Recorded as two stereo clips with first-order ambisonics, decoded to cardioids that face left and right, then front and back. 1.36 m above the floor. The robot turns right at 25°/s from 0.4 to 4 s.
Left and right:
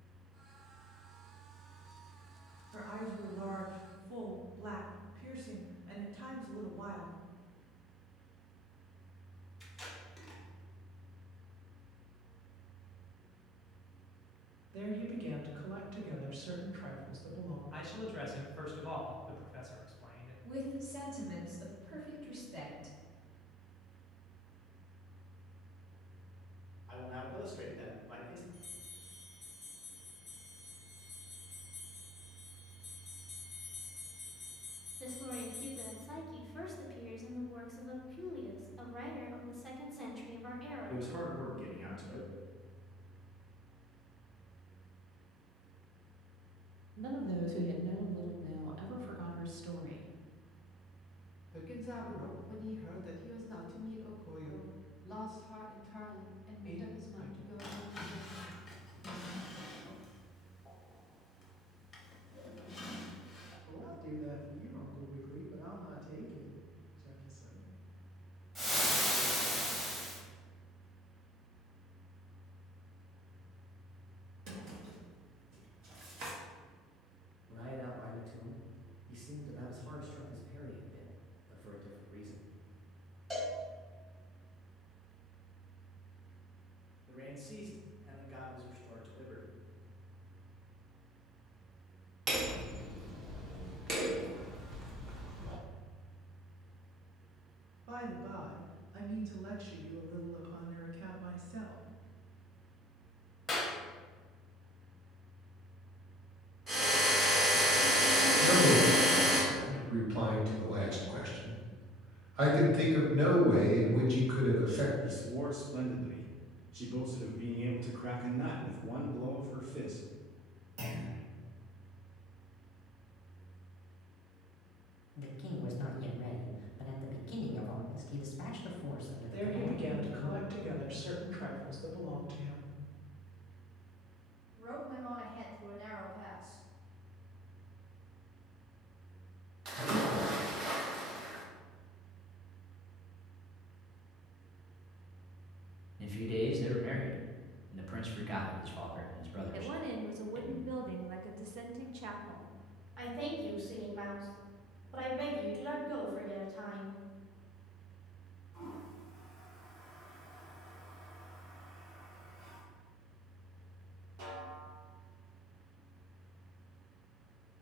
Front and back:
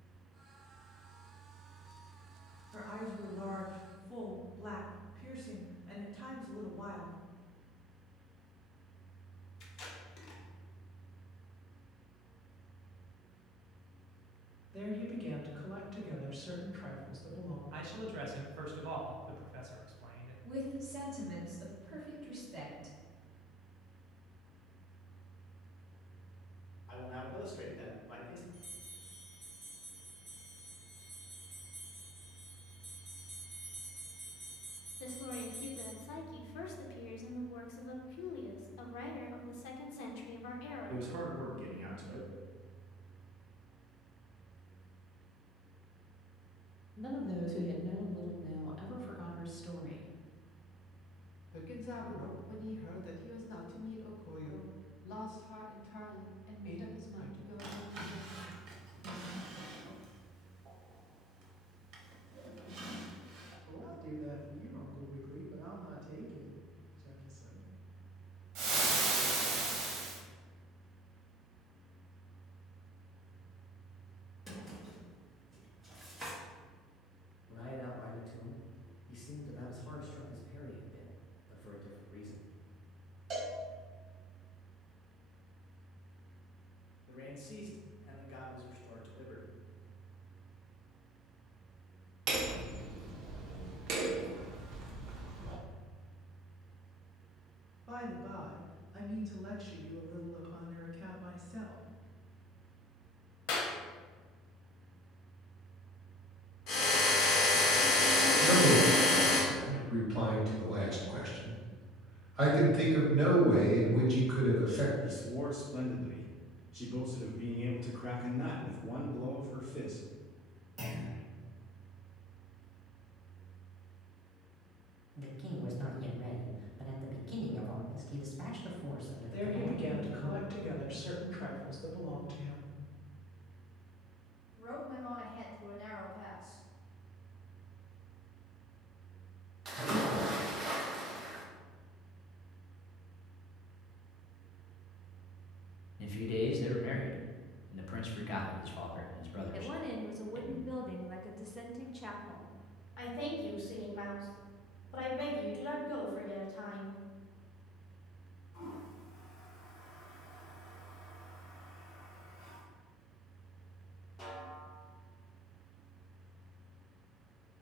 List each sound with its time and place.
2.7 s a woman speaking: 130° right, 1.3 m; by 7.2 s 100° right, 1.3 m
9.6 s tape being pulled: 15° right, 0.7 m
14.7 s a woman speaking: 100° right, 1.0 m
17.7 s a man speaking: 175° right, 0.8 m
20.4 s a woman speaking: 110° right, 1.4 m
26.9 s a man speaking: 35° right, 1.6 m
28.5 s a bell: 165° right, 1.5 m
35.0 s a woman speaking: 5° right, 0.7 m
40.9 s a man speaking: 160° right, 1.0 m
47.0 s a woman speaking: 85° right, 0.7 m
51.5 s a woman speaking: 5° left, 0.9 m
57.6 s a drawer: 165° left, 0.7 m
63.7 s a man speaking: 140° right, 1.2 m
68.5 s frying: 165° right, 0.8 m
74.5 s a drawer: 85° right, 1.2 m
77.5 s a man speaking: 55° right, 1.1 m
83.3 s a cowbell: 150° right, 1.4 m
87.1 s a man speaking: 10° right, 1.0 m
92.3 s hammering: 145° right, 0.6 m
97.9 s a woman speaking: 100° right, 0.9 m
103.5 s a clap: 15° left, 0.7 m
106.7 s a drill: 30° right, 1.1 m
108.4 s a man speaking: 105° right, 1.7 m
115.0 s a man speaking: 75° right, 1.9 m
120.8 s a clunk: 105° right, 1.3 m
125.2 s a man speaking: 110° left, 0.7 m
129.3 s a woman speaking: 60° right, 1.5 m
134.6 s a woman speaking: 55° right, 1.1 m
139.7 s a splash: 120° right, 0.7 m
146.0 s a man speaking: 25° right, 0.7 m
149.5 s a woman speaking: 90° right, 0.5 m
153.0 s a woman speaking: 30° right, 1.3 m
158.5 s a toilet flushing: 30° right, 1.3 m
164.2 s a snare drum: 85° right, 1.1 m